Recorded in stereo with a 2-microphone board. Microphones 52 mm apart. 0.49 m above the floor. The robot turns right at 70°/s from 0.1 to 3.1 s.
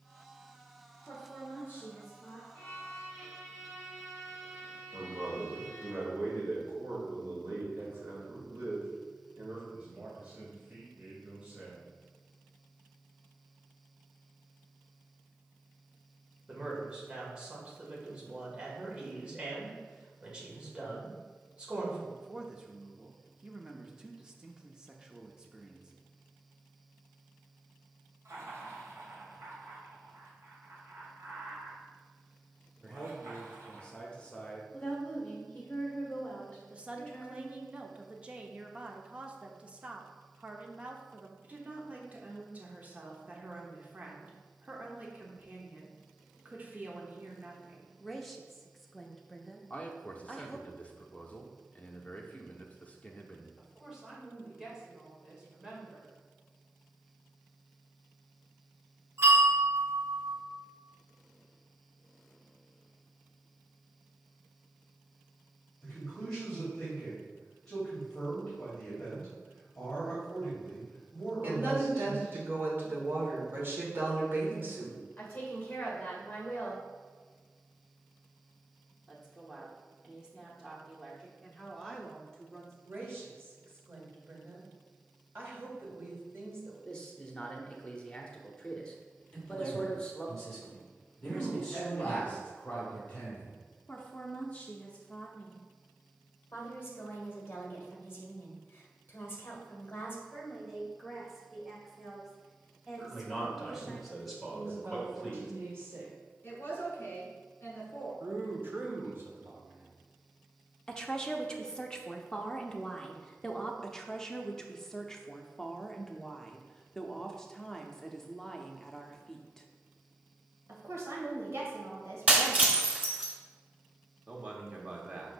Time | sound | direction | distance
1.1 | a woman speaking | 40° left | 1.4 m
2.5 | a violin | 140° left | 2.5 m
4.9 | a man speaking | 50° right (ahead or behind) | 2.5 m
9.7 | a man speaking | 25° right (ahead or behind) | 2 m
16.5 | a man speaking | 20° right (ahead or behind) | 1.9 m
22.2 | a man speaking | 15° right (ahead or behind) | 0.7 m
28.2 | laughter | 70° right (ahead or behind) | 2 m
32.8 | a man speaking | 20° left (ahead or behind) | 1.1 m
34.7 | a woman speaking | 25° left (ahead or behind) | 1.9 m
36.7 | a woman speaking | 25° right (ahead or behind) | 0.7 m
41.4 | a woman speaking | 30° right (ahead or behind) | 1.0 m
48.0 | a woman speaking | centre (ahead or behind) | 0.8 m
49.7 | a man speaking | 25° left (ahead or behind) | 0.9 m
53.6 | a woman speaking | 15° right (ahead or behind) | 2.5 m
59.2 | a bell | 60° right (ahead or behind) | 2.5 m
65.8 | a man speaking | 10° left (ahead or behind) | 2.5 m
71.4 | a woman speaking | 45° right (ahead or behind) | 1.6 m
75.2 | a woman speaking | 30° left (ahead or behind) | 2 m
79.1 | a woman speaking | 10° right (ahead or behind) | 1.3 m
81.4 | a woman speaking | 5° left (ahead or behind) | 0.8 m
82.8 | a woman speaking | 50° right (ahead or behind) | 1.9 m
86.8 | a man speaking | 20° left (ahead or behind) | 0.8 m
89.3 | a man speaking | 15° left (ahead or behind) | 1.9 m
91.2 | a man speaking | 30° left (ahead or behind) | 1.9 m
93.9 | a woman speaking | 20° left (ahead or behind) | 0.8 m
96.5 | a woman speaking | 40° left (ahead or behind) | 1.7 m
100.3 | a woman speaking | 10° right (ahead or behind) | 2.0 m
103.0 | a man speaking | centre (ahead or behind) | 2 m
104.5 | a woman speaking | 55° right (ahead or behind) | 2 m
106.4 | a woman speaking | 45° left (ahead or behind) | 2.5 m
108.2 | a man speaking | 50° right (ahead or behind) | 1.3 m
110.9 | a woman speaking | 15° left (ahead or behind) | 0.7 m
113.8 | a woman speaking | 10° left (ahead or behind) | 0.7 m
120.7 | a woman speaking | 60° right (ahead or behind) | 1.9 m
122.3 | breaking glass | 25° right (ahead or behind) | 1.5 m
124.3 | a man speaking | 30° right (ahead or behind) | 1.2 m